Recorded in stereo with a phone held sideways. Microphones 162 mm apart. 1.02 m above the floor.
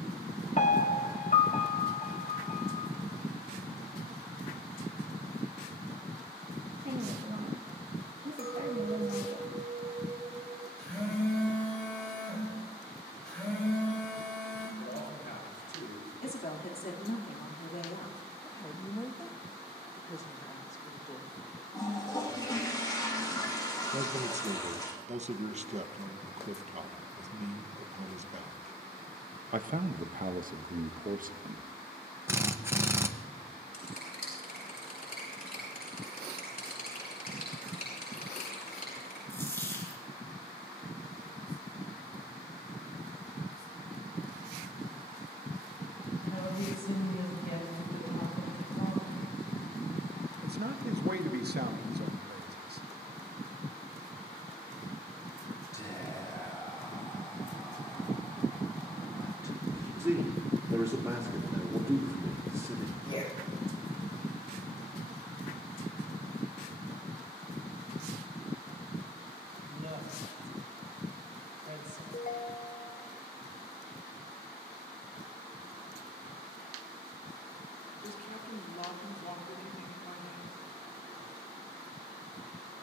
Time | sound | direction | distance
0.6 | a piano | 45° left (ahead or behind) | 1.0 m
6.8 | a woman speaking | 60° right (ahead or behind) | 1.6 m
8.4 | a clink | 65° right (ahead or behind) | 0.8 m
10.8 | a phone buzzing | 5° left (ahead or behind) | 9 m
14.8 | a man speaking | 85° left | 3.5 m
16.2 | a woman speaking | 65° left (ahead or behind) | 2.5 m
18.4 | a woman speaking | 20° left (ahead or behind) | 1.4 m
21.7 | a toilet flushing | 25° left (ahead or behind) | 4 m
23.9 | a man speaking | 40° right (ahead or behind) | 0.9 m
29.5 | a man speaking | 55° right (ahead or behind) | 0.7 m
32.3 | a drill | 15° right (ahead or behind) | 0.7 m
33.7 | a finger snap | 65° left (ahead or behind) | 9 m
39.3 | a dropped coin | 15° left (ahead or behind) | 4 m
46.2 | a woman speaking | 65° left (ahead or behind) | 6 m
50.4 | a man speaking | 75° right (ahead or behind) | 1.1 m
55.7 | whispering | 20° left (ahead or behind) | 7 m
60.0 | a man speaking | 15° right (ahead or behind) | 2.5 m
63.0 | a man speaking | 30° left (ahead or behind) | 2 m
69.7 | a woman speaking | 50° right (ahead or behind) | 4 m
72.1 | a ringtone | 55° left (ahead or behind) | 1.1 m
78.0 | a woman speaking | 60° left (ahead or behind) | 3 m